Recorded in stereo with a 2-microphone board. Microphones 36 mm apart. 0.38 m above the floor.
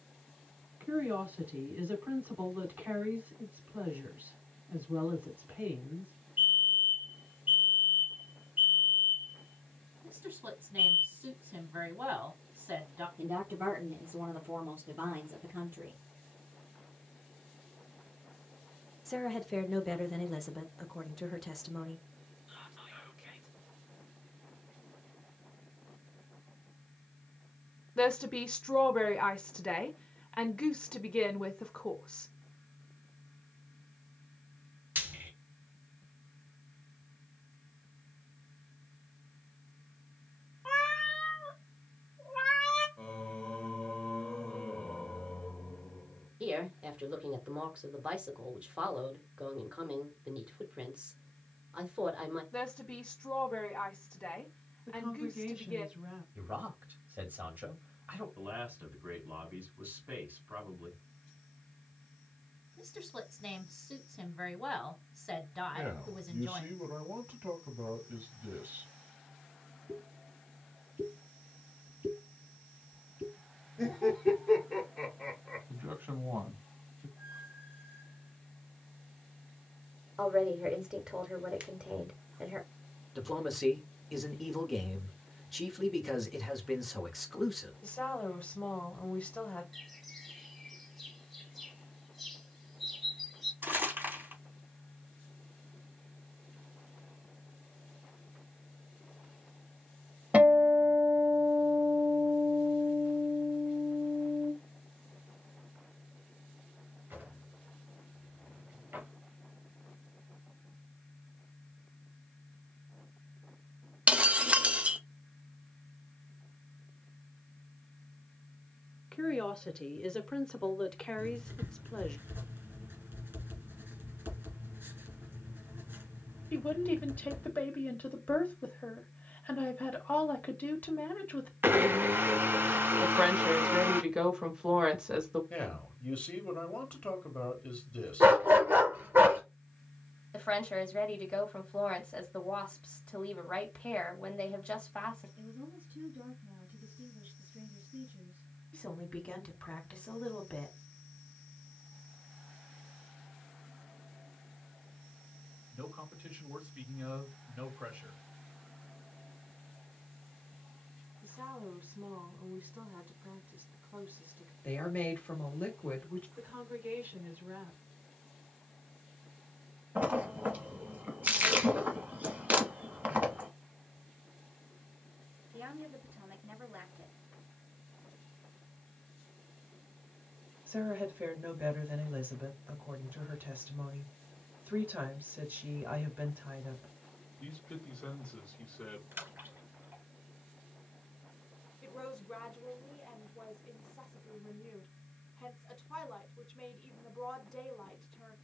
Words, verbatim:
Curiosity is a principle that carries its pleasures, as well as its pains. Mister Split's name suits him very well, said Doctor And Doctor Barton is one of the foremost divines of the country. Sarah had fared no better than Elizabeth, according to her testimony. There's to be strawberry ice today, and goose to begin with, of course. Here, after looking at the marks of the bicycle which followed, going and coming, the neat footprints, I thought I might... There's to be strawberry ice today, the and goose to begin... Is wrapped. You're rocked, said Sancho. I don't... The last of the great lobbies was space, probably. Mister Split's name suits him very well, said Dot, yeah, who was enjoying... You see, what I want to talk about is this. Objection one. Already her instinct told her what it contained, and her... Diplomacy is an evil game, chiefly because it has been so exclusive. The salary was small, and we still had... Curiosity is a principle that carries its pleasure. She wouldn't even take the baby into the birth with her, and I've had all I could do to manage with it. The French are ready to go from Florence as the... Now, you see, what I want to talk about is this. The French are as ready to go from Florence as the wasps to leave a ripe pear when they have just fastened. It was almost too dark now to distinguish the stranger's features. He's only begun to practice a little bit. No competition worth speaking of, no pressure. The salary was small, and we still had to practice the closest to... They are made from a liquid which the congregation is wrapped. The Army of the Potomac never lacked it. Sarah had fared no better than Elizabeth, according to her testimony. Three times, said she, I have been tied up. These pithy sentences, he said. It rose gradually and was incessantly renewed, hence a twilight which made even the broad daylight turn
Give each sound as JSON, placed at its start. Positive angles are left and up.
{"t": 0.8, "sound": "a woman speaking", "side_deg": -65, "distance_m": 2.5}
{"t": 6.4, "sound": "a fire alarm", "side_deg": -50, "distance_m": 3.5}
{"t": 10.0, "sound": "a woman speaking", "side_deg": -70, "distance_m": 3.0}
{"t": 13.2, "sound": "a woman speaking", "side_deg": -75, "distance_m": 3.5}
{"t": 19.1, "sound": "a woman speaking", "side_deg": 0, "distance_m": 0.8}
{"t": 22.5, "sound": "whispering", "side_deg": -20, "distance_m": 1.3}
{"t": 28.0, "sound": "a woman speaking", "side_deg": 25, "distance_m": 0.8}
{"t": 35.0, "sound": "frying", "side_deg": -65, "distance_m": 2.0}
{"t": 40.6, "sound": "a cat meowing", "side_deg": 15, "distance_m": 0.7}
{"t": 43.0, "sound": "singing", "side_deg": 25, "distance_m": 0.9}
{"t": 46.4, "sound": "a woman speaking", "side_deg": -35, "distance_m": 1.5}
{"t": 52.5, "sound": "a woman speaking", "side_deg": 25, "distance_m": 1.6}
{"t": 54.9, "sound": "a woman speaking", "side_deg": -25, "distance_m": 1.2}
{"t": 56.4, "sound": "a man speaking", "side_deg": -60, "distance_m": 2.5}
{"t": 58.4, "sound": "a man speaking", "side_deg": -65, "distance_m": 3.0}
{"t": 62.8, "sound": "a woman speaking", "side_deg": 10, "distance_m": 1.1}
{"t": 65.7, "sound": "a man speaking", "side_deg": -65, "distance_m": 2.0}
{"t": 69.9, "sound": "a pop", "side_deg": -75, "distance_m": 1.9}
{"t": 73.8, "sound": "laughter", "side_deg": 5, "distance_m": 1.3}
{"t": 75.7, "sound": "a man speaking", "side_deg": -65, "distance_m": 1.8}
{"t": 77.2, "sound": "a squeak", "side_deg": -85, "distance_m": 1.9}
{"t": 80.2, "sound": "a woman speaking", "side_deg": -25, "distance_m": 1.0}
{"t": 81.6, "sound": "a finger snap", "side_deg": -35, "distance_m": 1.3}
{"t": 83.2, "sound": "a man speaking", "side_deg": -5, "distance_m": 1.3}
{"t": 87.8, "sound": "a woman speaking", "side_deg": 35, "distance_m": 2.0}
{"t": 89.7, "sound": "a bird", "side_deg": 0, "distance_m": 1.7}
{"t": 93.6, "sound": "crumpling", "side_deg": -70, "distance_m": 3.5}
{"t": 100.3, "sound": "a guitar", "side_deg": -40, "distance_m": 1.0}
{"t": 107.1, "sound": "a drawer", "side_deg": -80, "distance_m": 2.0}
{"t": 114.1, "sound": "breaking glass", "side_deg": -40, "distance_m": 0.5}
{"t": 119.1, "sound": "a woman speaking", "side_deg": 20, "distance_m": 0.9}
{"t": 121.2, "sound": "writing", "side_deg": -75, "distance_m": 2.5}
{"t": 126.5, "sound": "a woman speaking", "side_deg": 50, "distance_m": 1.4}
{"t": 131.6, "sound": "a blender", "side_deg": -70, "distance_m": 0.5}
{"t": 133.0, "sound": "a woman speaking", "side_deg": -25, "distance_m": 1.2}
{"t": 135.5, "sound": "a man speaking", "side_deg": 35, "distance_m": 1.6}
{"t": 138.2, "sound": "a dog barking", "side_deg": -70, "distance_m": 1.4}
{"t": 140.3, "sound": "a woman speaking", "side_deg": 30, "distance_m": 1.7}
{"t": 145.4, "sound": "a woman speaking", "side_deg": -55, "distance_m": 3.0}
{"t": 148.7, "sound": "a woman speaking", "side_deg": 35, "distance_m": 1.6}
{"t": 155.7, "sound": "a man speaking", "side_deg": -45, "distance_m": 1.9}
{"t": 161.2, "sound": "a woman speaking", "side_deg": -60, "distance_m": 3.0}
{"t": 164.6, "sound": "a woman speaking", "side_deg": 45, "distance_m": 1.6}
{"t": 166.4, "sound": "a woman speaking", "side_deg": -60, "distance_m": 3.0}
{"t": 169.9, "sound": "a splash", "side_deg": -55, "distance_m": 1.1}
{"t": 175.5, "sound": "a woman speaking", "side_deg": -65, "distance_m": 4.0}
{"t": 180.7, "sound": "a woman speaking", "side_deg": -60, "distance_m": 2.0}
{"t": 187.4, "sound": "a man speaking", "side_deg": 30, "distance_m": 1.3}
{"t": 189.1, "sound": "a splash", "side_deg": -85, "distance_m": 3.5}
{"t": 191.8, "sound": "a woman speaking", "side_deg": 15, "distance_m": 1.2}